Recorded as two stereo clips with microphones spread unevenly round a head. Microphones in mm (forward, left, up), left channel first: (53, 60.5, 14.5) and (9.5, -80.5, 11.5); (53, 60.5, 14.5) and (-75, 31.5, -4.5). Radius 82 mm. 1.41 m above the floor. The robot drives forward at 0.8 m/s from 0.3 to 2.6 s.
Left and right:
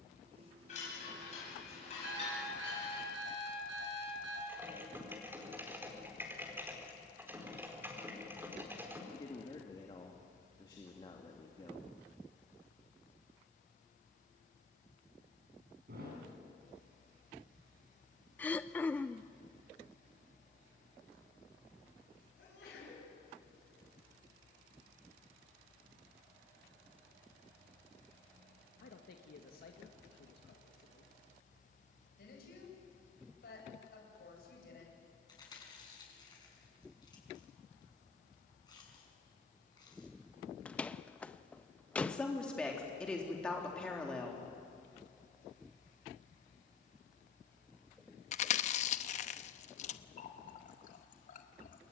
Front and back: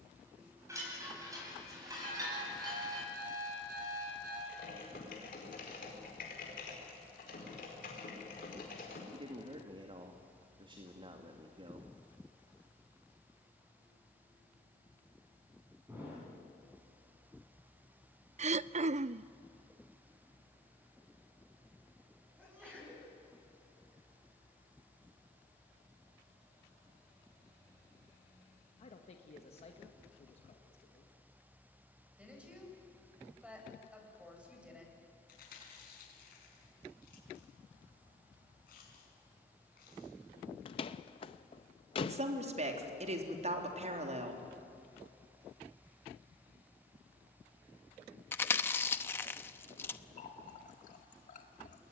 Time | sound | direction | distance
0.7 | a chime | 125° left | 9.5 m
2.0 | an alarm clock | 120° right | 7 m
4.5 | typing on a keyboard | 30° right | 4.5 m
9.1 | a man speaking | 140° left | 2 m
15.9 | a thud | 85° right | 7 m
18.4 | throat clearing | 155° left | 0.5 m
22.4 | a sneeze | 115° left | 10 m
28.8 | a man speaking | 55° left | 1.8 m
32.2 | a woman speaking | 110° left | 8 m
35.3 | chewing | 10° left | 6.5 m
40.6 | a door slam | 5° right | 0.8 m
42.0 | a woman speaking | 155° left | 3.5 m
48.3 | chewing | 70° left | 0.9 m
50.2 | a running tap | 40° left | 2.5 m